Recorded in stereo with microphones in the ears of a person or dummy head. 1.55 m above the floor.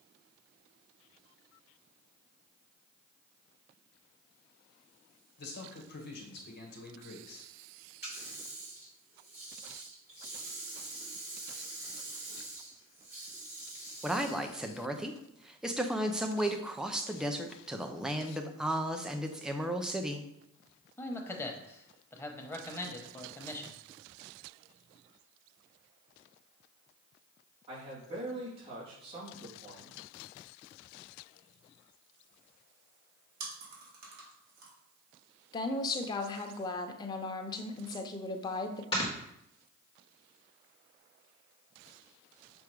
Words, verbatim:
The stock of provisions began to increase. "What I'd like," said Dorothy, "is to find some way to cross the desert to the land of Oz and its Emerald City." "I'm a cadet, but have been recommended for a commission." "I have barely touched some of the points." Then was Sir Galahad glad, and unarmed him, and said he would abide the...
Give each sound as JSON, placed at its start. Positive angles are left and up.
{"t": 5.4, "sound": "a man speaking", "side_deg": 55, "distance_m": 1.6}
{"t": 8.0, "sound": "a running tap", "side_deg": -15, "distance_m": 2.5}
{"t": 14.0, "sound": "a man speaking", "side_deg": -5, "distance_m": 0.6}
{"t": 21.0, "sound": "a man speaking", "side_deg": 15, "distance_m": 0.9}
{"t": 27.7, "sound": "a man speaking", "side_deg": -40, "distance_m": 3.0}
{"t": 33.4, "sound": "chewing", "side_deg": -55, "distance_m": 2.0}
{"t": 35.5, "sound": "a woman speaking", "side_deg": 25, "distance_m": 0.7}
{"t": 38.9, "sound": "snoring", "side_deg": 25, "distance_m": 1.7}